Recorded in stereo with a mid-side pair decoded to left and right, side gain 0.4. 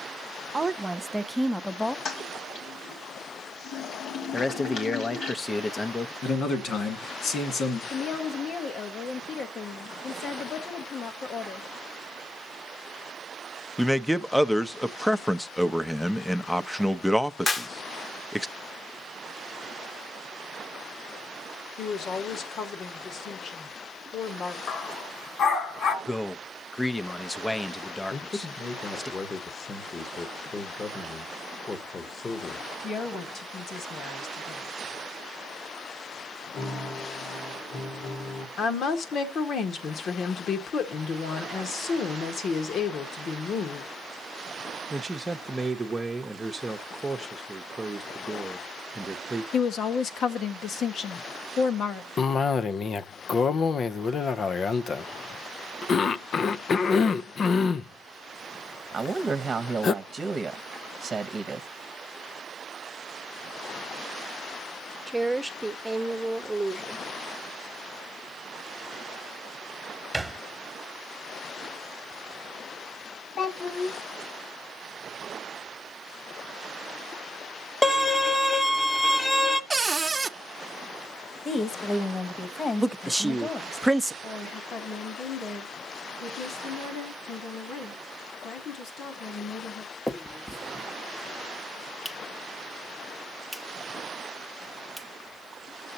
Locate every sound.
0.5 s a woman speaking: 35° right, 0.8 m; by 1.9 s 20° left, 0.9 m
2.0 s a toilet flushing: 70° left, 1.9 m
4.3 s a man speaking: 30° left, 0.7 m
6.2 s a man speaking: 65° left, 2 m
7.9 s a woman speaking: 55° left, 0.9 m
13.8 s a man speaking: straight ahead, 0.7 m
17.5 s a clap: 40° left, 1.1 m
21.8 s a woman speaking: 65° left, 1.4 m
24.7 s a dog barking: 70° left, 2 m
26.1 s a man speaking: 15° left, 0.7 m
28.1 s a man speaking: 40° left, 1.2 m
32.8 s a woman speaking: 70° left, 1.9 m
36.5 s a piano: 70° left, 1.5 m
38.6 s a woman speaking: 65° left, 1.5 m
44.9 s a man speaking: 20° right, 0.9 m
49.5 s a woman speaking: 65° left, 1.0 m
52.2 s a cough: 55° left, 0.6 m
58.9 s a woman speaking: 45° right, 0.9 m
65.1 s a woman speaking: 15° right, 1.1 m
70.1 s a thud: 15° right, 1.4 m
73.4 s a child speaking: 70° left, 1.9 m
77.8 s a violin: 25° left, 1.3 m
79.7 s a cupboard door: 30° right, 0.6 m
81.5 s a woman speaking: 40° left, 1.3 m
82.8 s a man speaking: 10° right, 0.8 m
84.2 s a woman speaking: 70° left, 2.0 m
90.1 s a finger snap: 15° left, 1.0 m